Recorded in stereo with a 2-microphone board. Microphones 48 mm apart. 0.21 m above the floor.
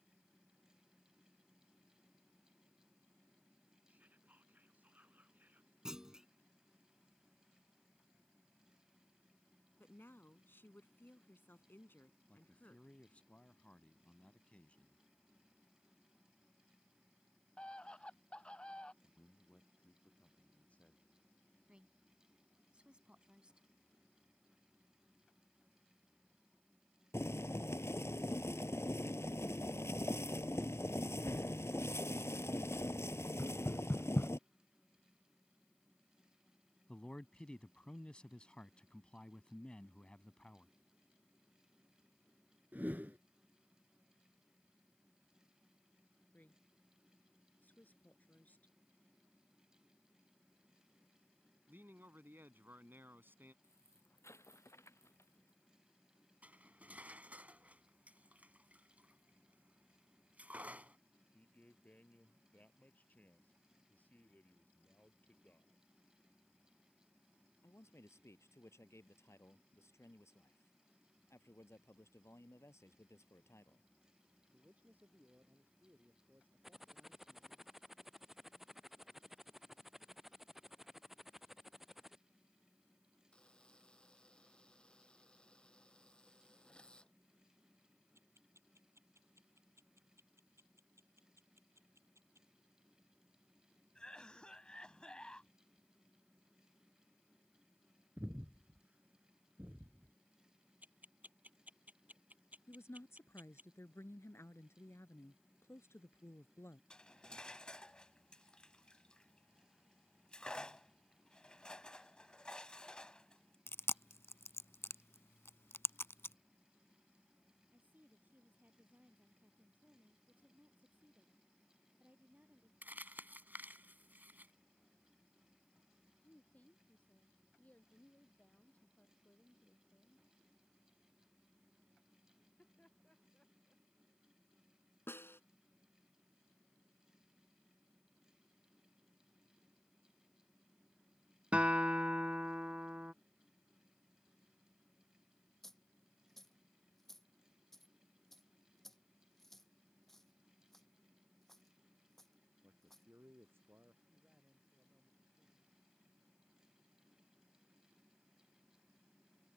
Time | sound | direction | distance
3.9 | whispering | 40° right (ahead or behind) | ?
5.8 | a clunk | 15° right (ahead or behind) | ?
9.8 | a woman speaking | 50° left (ahead or behind) | ?
12.3 | a man speaking | 30° left (ahead or behind) | ?
17.6 | a scream | 20° left (ahead or behind) | ?
19.0 | a man speaking | 25° left (ahead or behind) | ?
21.7 | a woman speaking | 20° right (ahead or behind) | ?
27.1 | boiling | 70° left (ahead or behind) | ?
33.4 | knocking | 45° left (ahead or behind) | ?
36.9 | a man speaking | 20° left (ahead or behind) | ?
42.7 | a whoosh | 40° right (ahead or behind) | ?
46.3 | a woman speaking | 35° left (ahead or behind) | ?
51.7 | a man speaking | 50° right (ahead or behind) | ?
53.6 | an explosion | 75° left (ahead or behind) | ?
56.4 | cutlery clinking | 35° right (ahead or behind) | ?
61.3 | a man speaking | 35° left (ahead or behind) | ?
67.6 | a man speaking | 75° left (ahead or behind) | ?
74.5 | a man speaking | 40° right (ahead or behind) | ?
76.6 | typing on a keyboard | 5° right (ahead or behind) | ?
83.3 | a buzzer | 20° left (ahead or behind) | ?
88.2 | ticking | 75° right (ahead or behind) | ?
94.0 | a cough | 20° left (ahead or behind) | ?
98.2 | breathing | 40° right (ahead or behind) | ?
100.8 | ticking | 35° right (ahead or behind) | ?
102.7 | a woman speaking | 65° left (ahead or behind) | ?
106.9 | cutlery clinking | 20° left (ahead or behind) | ?
113.7 | chewing | 60° left (ahead or behind) | ?
117.7 | a woman speaking | 35° right (ahead or behind) | ?
122.8 | crumpling | 40° right (ahead or behind) | ?
126.2 | a woman speaking | 30° left (ahead or behind) | ?
132.4 | laughter | 25° left (ahead or behind) | ?
135.1 | a snare drum | 55° left (ahead or behind) | ?
141.5 | a guitar | 30° right (ahead or behind) | ?
145.6 | a dropped coin | 5° left (ahead or behind) | ?
152.6 | a man speaking | 55° right (ahead or behind) | ?
154.1 | a man speaking | 10° right (ahead or behind) | ?